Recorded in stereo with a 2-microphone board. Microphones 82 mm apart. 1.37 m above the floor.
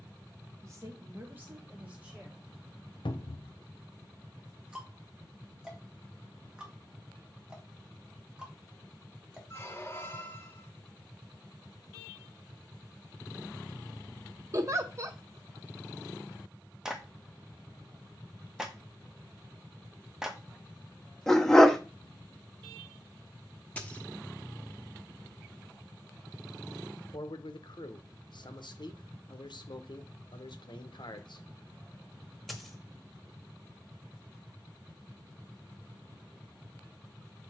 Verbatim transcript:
He stayed nervously in his chair. Forward with the crew, some asleep, others smoking, others playing cards.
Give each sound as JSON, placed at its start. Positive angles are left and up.
{"t": 0.6, "sound": "a woman speaking", "side_deg": -40, "distance_m": 1.6}
{"t": 3.0, "sound": "a cupboard door", "side_deg": 85, "distance_m": 0.6}
{"t": 4.7, "sound": "ticking", "side_deg": -10, "distance_m": 1.9}
{"t": 9.5, "sound": "a squeak", "side_deg": 30, "distance_m": 0.9}
{"t": 14.5, "sound": "a giggle", "side_deg": -40, "distance_m": 0.8}
{"t": 16.9, "sound": "a clap", "side_deg": -10, "distance_m": 1.2}
{"t": 21.3, "sound": "a dog barking", "side_deg": 5, "distance_m": 0.8}
{"t": 23.8, "sound": "a dropped coin", "side_deg": 20, "distance_m": 0.9}
{"t": 27.1, "sound": "a man speaking", "side_deg": 65, "distance_m": 0.9}
{"t": 32.5, "sound": "a dropped coin", "side_deg": 0, "distance_m": 1.2}